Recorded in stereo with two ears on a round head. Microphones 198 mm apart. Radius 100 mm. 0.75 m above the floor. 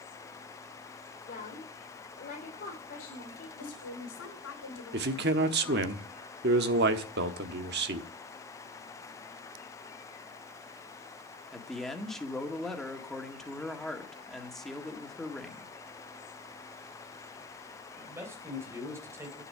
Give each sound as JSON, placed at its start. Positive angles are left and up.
{"t": 1.2, "sound": "a woman speaking", "side_deg": 35, "distance_m": 3.5}
{"t": 3.6, "sound": "a woman speaking", "side_deg": 75, "distance_m": 4.0}
{"t": 4.9, "sound": "a man speaking", "side_deg": -45, "distance_m": 1.3}
{"t": 11.5, "sound": "a man speaking", "side_deg": 0, "distance_m": 1.7}
{"t": 18.0, "sound": "a man speaking", "side_deg": -10, "distance_m": 3.0}